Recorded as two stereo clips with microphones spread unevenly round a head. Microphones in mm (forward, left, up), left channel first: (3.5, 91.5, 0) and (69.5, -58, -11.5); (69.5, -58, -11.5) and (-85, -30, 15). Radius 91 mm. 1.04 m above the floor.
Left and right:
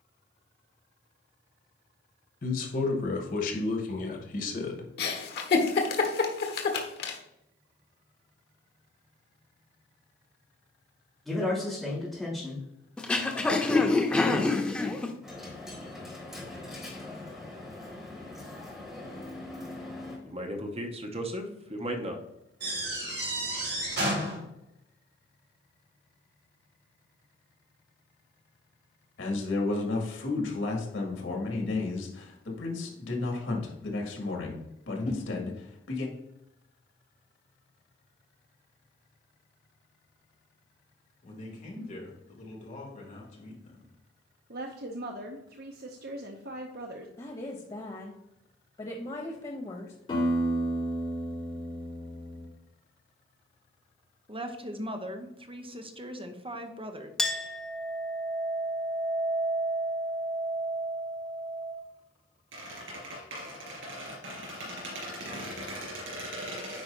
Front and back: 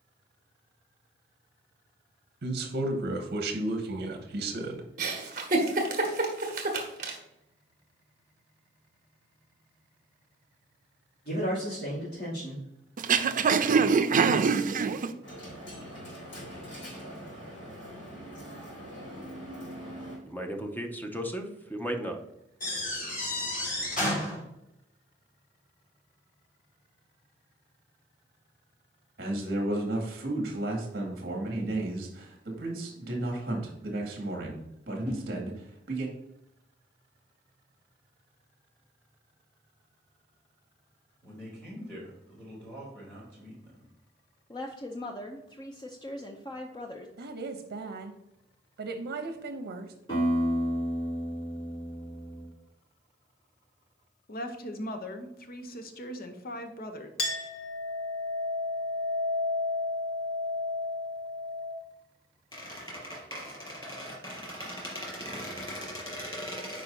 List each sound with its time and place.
2.4 s a man speaking: 155° left, 1.1 m
5.0 s a giggle: 135° left, 1.1 m
11.2 s a man speaking: 25° left, 2.5 m
13.0 s throat clearing: 165° right, 0.5 m
15.2 s a dropped coin: 20° left, 3.5 m
20.3 s a man speaking: 70° right, 0.7 m
22.6 s a door slam: 45° right, 2.5 m
29.2 s a man speaking: 125° left, 1.9 m
35.1 s a whoosh: 75° left, 3.5 m
41.2 s a man speaking: 70° left, 3 m
44.5 s a woman speaking: 65° right, 0.6 m
47.2 s a woman speaking: straight behind, 0.7 m
50.1 s a guitar: 55° left, 3.5 m
54.3 s a woman speaking: 10° right, 0.8 m
57.2 s a clink: 25° left, 1.0 m
62.5 s a squeak: 75° right, 3.5 m